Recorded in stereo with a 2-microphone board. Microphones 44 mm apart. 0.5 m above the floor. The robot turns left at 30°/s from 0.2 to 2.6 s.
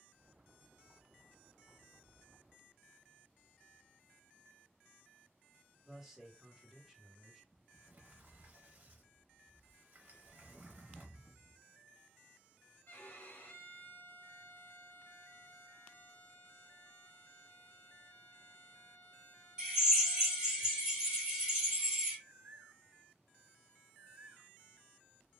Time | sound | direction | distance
5.8 | a man speaking | 10° right (ahead or behind) | 1.0 m
7.5 | a sliding door | 45° right (ahead or behind) | 0.7 m
12.9 | a violin | 60° left (ahead or behind) | 1.8 m
19.6 | a drill | 20° right (ahead or behind) | 1.4 m
22.3 | a bird | 65° right (ahead or behind) | 0.5 m